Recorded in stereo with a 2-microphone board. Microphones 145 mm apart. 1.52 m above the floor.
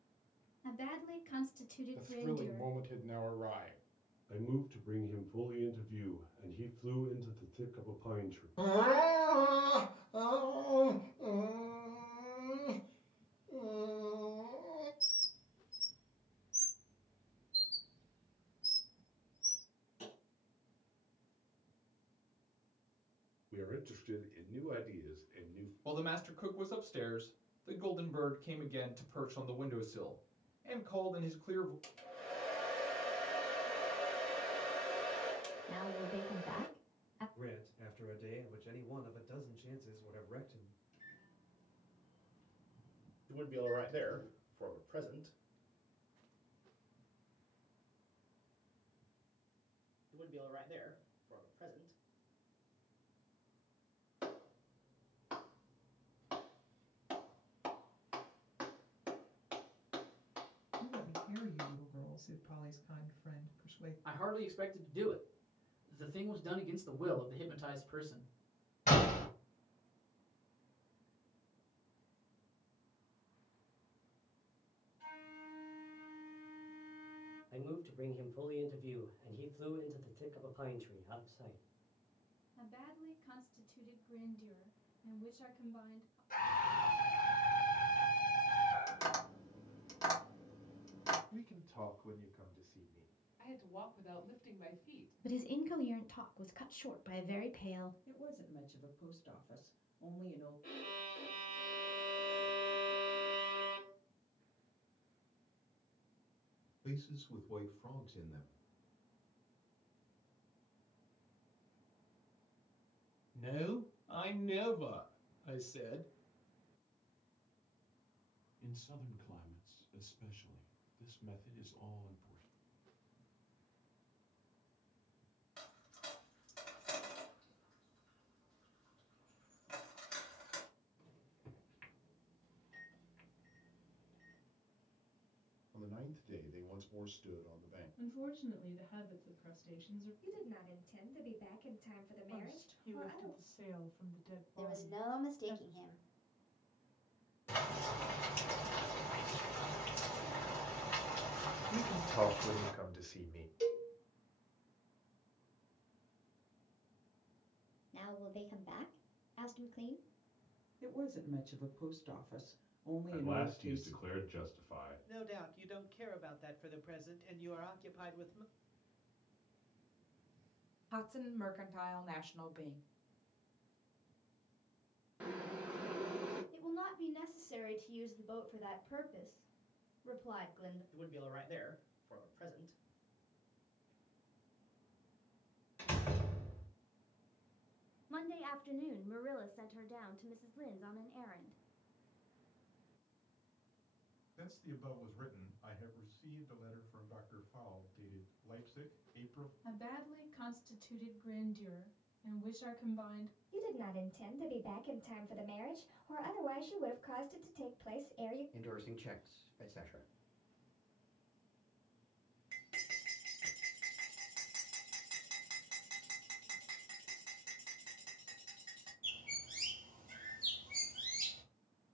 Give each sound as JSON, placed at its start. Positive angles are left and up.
{"t": 0.6, "sound": "a woman speaking", "side_deg": 60, "distance_m": 0.8}
{"t": 1.9, "sound": "a man speaking", "side_deg": -75, "distance_m": 0.7}
{"t": 4.3, "sound": "a man speaking", "side_deg": -10, "distance_m": 0.9}
{"t": 8.6, "sound": "crying", "side_deg": 35, "distance_m": 0.6}
{"t": 15.0, "sound": "a bird", "side_deg": 20, "distance_m": 1.0}
{"t": 20.0, "sound": "tapping", "side_deg": 50, "distance_m": 1.7}
{"t": 23.5, "sound": "a man speaking", "side_deg": -80, "distance_m": 0.6}
{"t": 25.9, "sound": "a man speaking", "side_deg": -20, "distance_m": 0.9}
{"t": 31.8, "sound": "a hair dryer", "side_deg": 5, "distance_m": 0.8}
{"t": 35.7, "sound": "a woman speaking", "side_deg": 5, "distance_m": 1.5}
{"t": 37.4, "sound": "a man speaking", "side_deg": 55, "distance_m": 1.1}
{"t": 40.9, "sound": "a microwave", "side_deg": 55, "distance_m": 0.8}
{"t": 43.3, "sound": "a man speaking", "side_deg": -75, "distance_m": 0.7}
{"t": 50.1, "sound": "a man speaking", "side_deg": -55, "distance_m": 0.7}
{"t": 54.2, "sound": "a clap", "side_deg": -10, "distance_m": 1.0}
{"t": 60.8, "sound": "a woman speaking", "side_deg": 65, "distance_m": 1.4}
{"t": 64.0, "sound": "a man speaking", "side_deg": -30, "distance_m": 0.7}
{"t": 68.9, "sound": "a door slam", "side_deg": 55, "distance_m": 1.4}
{"t": 75.0, "sound": "a flute", "side_deg": -10, "distance_m": 1.5}
{"t": 77.5, "sound": "a man speaking", "side_deg": -20, "distance_m": 0.9}
{"t": 82.6, "sound": "a woman speaking", "side_deg": 35, "distance_m": 1.0}
{"t": 86.3, "sound": "a scream", "side_deg": 70, "distance_m": 0.8}
{"t": 88.9, "sound": "tapping", "side_deg": 25, "distance_m": 1.1}
{"t": 91.3, "sound": "a man speaking", "side_deg": 5, "distance_m": 1.4}
{"t": 93.4, "sound": "a woman speaking", "side_deg": 65, "distance_m": 1.1}
{"t": 95.2, "sound": "a woman speaking", "side_deg": 70, "distance_m": 0.5}
{"t": 98.1, "sound": "a woman speaking", "side_deg": 50, "distance_m": 0.9}
{"t": 100.6, "sound": "a violin", "side_deg": 80, "distance_m": 0.9}
{"t": 106.8, "sound": "a man speaking", "side_deg": 45, "distance_m": 1.1}
{"t": 113.3, "sound": "a man speaking", "side_deg": 50, "distance_m": 0.8}
{"t": 118.6, "sound": "a man speaking", "side_deg": 65, "distance_m": 0.9}
{"t": 125.6, "sound": "a dropped coin", "side_deg": 5, "distance_m": 1.1}
{"t": 131.0, "sound": "a microwave", "side_deg": 0, "distance_m": 1.3}
{"t": 135.7, "sound": "a man speaking", "side_deg": -60, "distance_m": 0.6}
{"t": 138.0, "sound": "a woman speaking", "side_deg": 65, "distance_m": 1.4}
{"t": 140.2, "sound": "a woman speaking", "side_deg": 70, "distance_m": 1.4}
{"t": 142.3, "sound": "a woman speaking", "side_deg": 30, "distance_m": 1.1}
{"t": 144.6, "sound": "a woman speaking", "side_deg": 25, "distance_m": 0.6}
{"t": 147.5, "sound": "frying", "side_deg": 15, "distance_m": 1.3}
{"t": 151.7, "sound": "a man speaking", "side_deg": 0, "distance_m": 0.6}
{"t": 153.6, "sound": "a cowbell", "side_deg": 0, "distance_m": 1.4}
{"t": 157.9, "sound": "a woman speaking", "side_deg": 45, "distance_m": 0.5}
{"t": 160.8, "sound": "a woman speaking", "side_deg": -5, "distance_m": 1.2}
{"t": 163.1, "sound": "a man speaking", "side_deg": 15, "distance_m": 0.9}
{"t": 165.1, "sound": "a man speaking", "side_deg": 5, "distance_m": 0.6}
{"t": 170.9, "sound": "a woman speaking", "side_deg": 0, "distance_m": 0.8}
{"t": 175.2, "sound": "boiling", "side_deg": -10, "distance_m": 0.6}
{"t": 176.5, "sound": "a woman speaking", "side_deg": 40, "distance_m": 1.0}
{"t": 180.9, "sound": "a man speaking", "side_deg": 60, "distance_m": 0.8}
{"t": 185.8, "sound": "a door slam", "side_deg": 15, "distance_m": 0.9}
{"t": 188.1, "sound": "a woman speaking", "side_deg": 10, "distance_m": 0.5}
{"t": 194.4, "sound": "a man speaking", "side_deg": 25, "distance_m": 1.2}
{"t": 199.6, "sound": "a woman speaking", "side_deg": 30, "distance_m": 1.2}
{"t": 203.5, "sound": "a woman speaking", "side_deg": 35, "distance_m": 1.3}
{"t": 208.5, "sound": "a man speaking", "side_deg": 30, "distance_m": 0.7}
{"t": 212.5, "sound": "cutlery clinking", "side_deg": -35, "distance_m": 1.0}
{"t": 219.0, "sound": "a bird", "side_deg": -70, "distance_m": 0.6}